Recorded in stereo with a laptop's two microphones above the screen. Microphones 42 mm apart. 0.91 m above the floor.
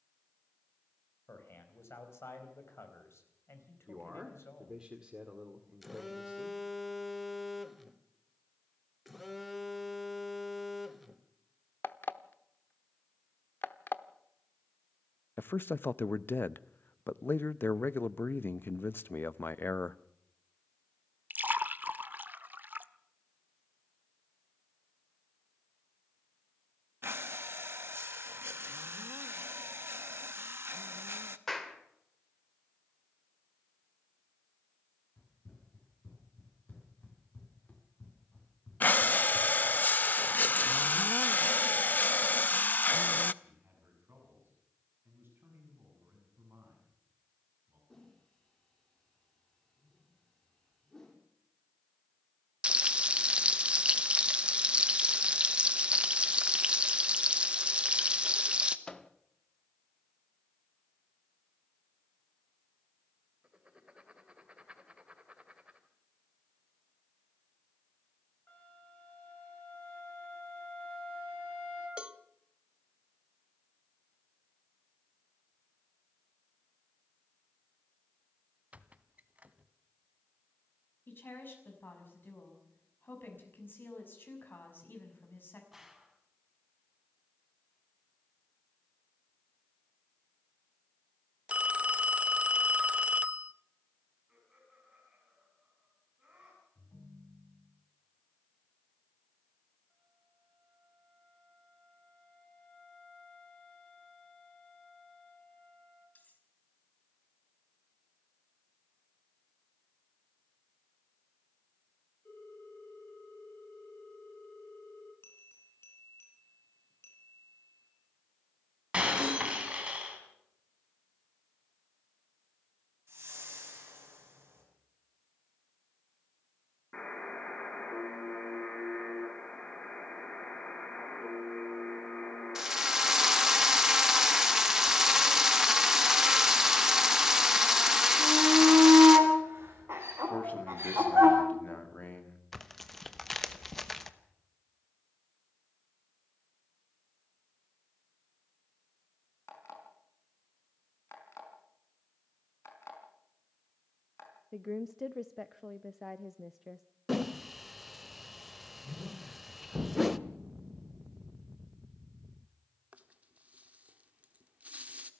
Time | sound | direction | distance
1.3 | a man speaking | 80° left | 4 m
3.9 | a man speaking | 15° right (ahead or behind) | 2 m
5.8 | a phone buzzing | 5° right (ahead or behind) | 0.9 m
11.8 | an alarm clock | 55° left (ahead or behind) | 1.0 m
15.4 | a man speaking | 55° left (ahead or behind) | 0.6 m
21.3 | a splash | 45° right (ahead or behind) | 0.8 m
27.0 | breathing | 65° right (ahead or behind) | 1.0 m
31.5 | a clap | 10° left (ahead or behind) | 2.5 m
35.2 | running footsteps | 45° left (ahead or behind) | 9.5 m
38.8 | breathing | 45° left (ahead or behind) | 0.6 m
43.4 | a man speaking | 60° right (ahead or behind) | 7.5 m
47.9 | a whoosh | 15° left (ahead or behind) | 7.5 m
52.6 | frying | 25° right (ahead or behind) | 0.9 m
58.9 | a microwave | 20° left (ahead or behind) | 1.2 m
63.4 | writing | 25° right (ahead or behind) | 3 m
68.5 | a flute | 45° left (ahead or behind) | 10 m
72.0 | a cowbell | 25° right (ahead or behind) | 1.0 m
78.7 | a squeak | 30° right (ahead or behind) | 1.3 m
81.1 | a woman speaking | 55° left (ahead or behind) | 6 m
85.7 | a gunshot | 5° right (ahead or behind) | 4.5 m
91.5 | a phone ringing | 30° right (ahead or behind) | 0.6 m
94.3 | laughter | 15° right (ahead or behind) | 6 m
96.8 | a ringtone | 75° left (ahead or behind) | 5 m
99.9 | a flute | 30° left (ahead or behind) | 7.5 m
106.2 | cutlery clinking | 40° left (ahead or behind) | 3.5 m
112.2 | a ringtone | 70° left (ahead or behind) | 9 m
115.2 | a bell | 70° left (ahead or behind) | 4 m
118.9 | breaking glass | 25° right (ahead or behind) | 3 m
123.1 | a whoosh | 65° right (ahead or behind) | 7.5 m
126.9 | a buzzer | 30° left (ahead or behind) | 9 m
132.6 | a drill | 10° right (ahead or behind) | 1.6 m
138.2 | a shout | 70° right (ahead or behind) | 4.5 m
140.3 | a man speaking | 40° left (ahead or behind) | 2 m
142.5 | tearing paper | 5° left (ahead or behind) | 1.0 m
149.5 | an alarm clock | 75° left (ahead or behind) | 4.5 m
154.5 | a woman speaking | 5° right (ahead or behind) | 0.7 m
157.1 | a whoosh | 5° right (ahead or behind) | 1.0 m
159.7 | an explosion | 30° right (ahead or behind) | 0.8 m
162.9 | a rattle | 35° right (ahead or behind) | 1.4 m